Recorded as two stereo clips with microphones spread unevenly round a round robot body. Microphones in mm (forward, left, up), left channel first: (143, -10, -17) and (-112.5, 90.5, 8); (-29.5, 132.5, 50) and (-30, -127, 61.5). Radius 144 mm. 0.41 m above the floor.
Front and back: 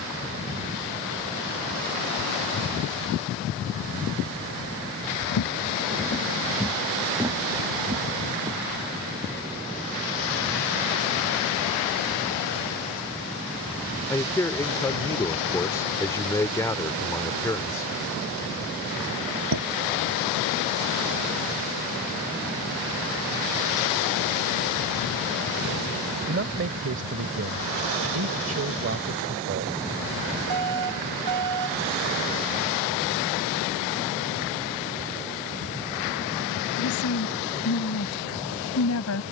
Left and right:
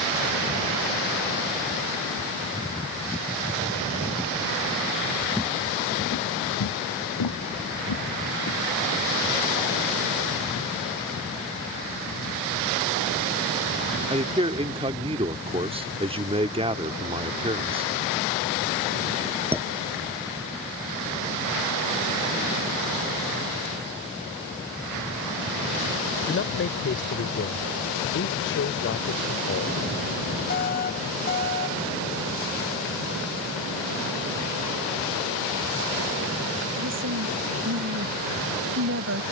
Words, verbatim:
I appear incognito, of course, as you may gather from my appearance. Do not make haste to begin. Each chose rockets to fall. Listen, no, never.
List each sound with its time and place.
5.2 s footsteps: 15° right; by 8.6 s 90° left
14.1 s a man speaking: 65° right
19.5 s dishes clattering: 170° right
26.3 s a man speaking: 120° left
30.5 s an alarm: 145° left
36.8 s a woman speaking: 50° right